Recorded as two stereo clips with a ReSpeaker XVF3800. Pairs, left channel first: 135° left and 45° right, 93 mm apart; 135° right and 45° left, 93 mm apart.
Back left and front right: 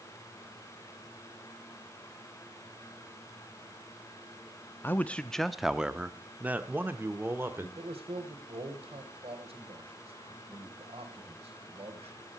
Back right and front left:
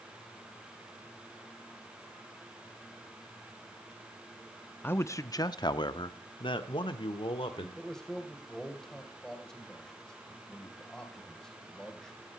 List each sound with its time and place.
4.8 s a man speaking: straight behind, 0.6 m; by 7.7 s 110° right, 1.6 m
7.8 s a man speaking: 50° right, 2.5 m